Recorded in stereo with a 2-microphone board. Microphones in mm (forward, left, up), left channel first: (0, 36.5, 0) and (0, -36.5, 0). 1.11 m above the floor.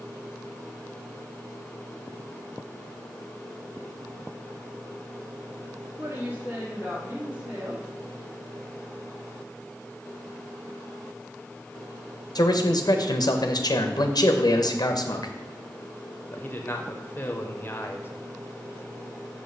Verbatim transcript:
What are you saying about me, Miss Hale? Sir Richmond stretched himself in his chair and blinked cheerfully at his cigar smoke. But he did not look Phil in the eyes.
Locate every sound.
6.0 s a woman speaking: 20° right (ahead or behind), 2.5 m
12.3 s a man speaking: 60° left (ahead or behind), 0.6 m
16.3 s a man speaking: 25° left (ahead or behind), 0.8 m